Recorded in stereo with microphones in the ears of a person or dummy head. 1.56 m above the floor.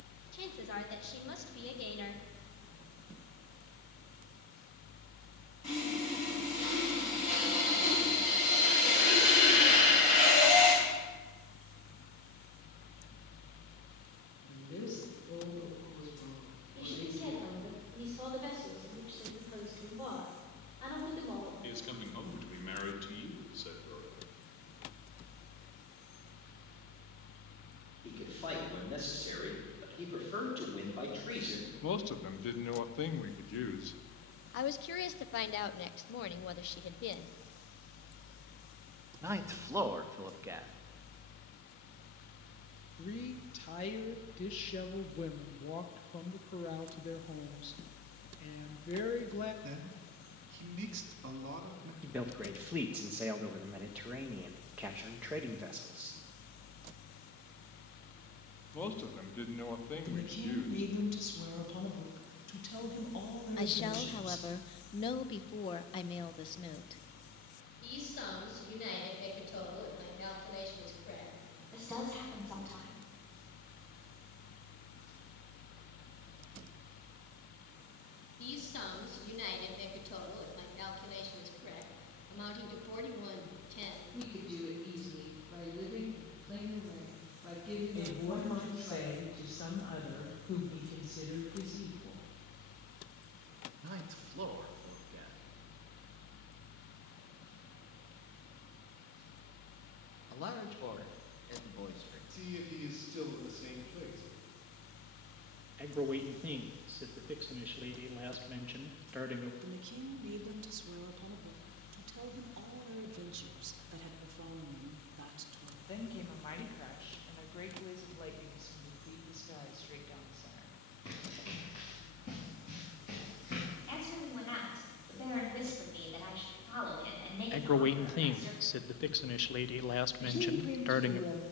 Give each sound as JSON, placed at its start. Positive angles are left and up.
{"t": 0.3, "sound": "a woman speaking", "side_deg": 70, "distance_m": 1.6}
{"t": 5.6, "sound": "sawing", "side_deg": 45, "distance_m": 3.0}
{"t": 14.4, "sound": "a woman speaking", "side_deg": 80, "distance_m": 2.5}
{"t": 16.8, "sound": "a woman speaking", "side_deg": 30, "distance_m": 5.0}
{"t": 21.6, "sound": "a man speaking", "side_deg": 40, "distance_m": 2.0}
{"t": 28.0, "sound": "a man speaking", "side_deg": 30, "distance_m": 3.0}
{"t": 31.8, "sound": "a man speaking", "side_deg": 75, "distance_m": 0.8}
{"t": 34.5, "sound": "a woman speaking", "side_deg": 65, "distance_m": 0.6}
{"t": 39.2, "sound": "a man speaking", "side_deg": -10, "distance_m": 0.6}
{"t": 43.0, "sound": "a woman speaking", "side_deg": 35, "distance_m": 0.6}
{"t": 49.6, "sound": "a man speaking", "side_deg": -65, "distance_m": 1.1}
{"t": 52.0, "sound": "a man speaking", "side_deg": -5, "distance_m": 0.7}
{"t": 58.7, "sound": "a man speaking", "side_deg": 10, "distance_m": 0.9}
{"t": 60.0, "sound": "a woman speaking", "side_deg": 70, "distance_m": 1.8}
{"t": 63.6, "sound": "a woman speaking", "side_deg": 30, "distance_m": 0.6}
{"t": 67.8, "sound": "a woman speaking", "side_deg": 65, "distance_m": 5.5}
{"t": 71.7, "sound": "a woman speaking", "side_deg": 15, "distance_m": 4.5}
{"t": 78.4, "sound": "a woman speaking", "side_deg": 45, "distance_m": 3.0}
{"t": 84.1, "sound": "a woman speaking", "side_deg": 5, "distance_m": 3.0}
{"t": 88.0, "sound": "a woman speaking", "side_deg": 25, "distance_m": 1.2}
{"t": 93.8, "sound": "a man speaking", "side_deg": -55, "distance_m": 0.8}
{"t": 100.3, "sound": "a man speaking", "side_deg": 60, "distance_m": 0.8}
{"t": 102.3, "sound": "a man speaking", "side_deg": 45, "distance_m": 2.5}
{"t": 105.8, "sound": "a man speaking", "side_deg": -5, "distance_m": 0.8}
{"t": 109.6, "sound": "a woman speaking", "side_deg": -70, "distance_m": 0.7}
{"t": 115.9, "sound": "a woman speaking", "side_deg": 30, "distance_m": 1.2}
{"t": 121.0, "sound": "running footsteps", "side_deg": 30, "distance_m": 4.0}
{"t": 123.9, "sound": "a woman speaking", "side_deg": 25, "distance_m": 3.5}
{"t": 127.5, "sound": "a man speaking", "side_deg": 75, "distance_m": 0.6}
{"t": 130.2, "sound": "a man speaking", "side_deg": 25, "distance_m": 1.3}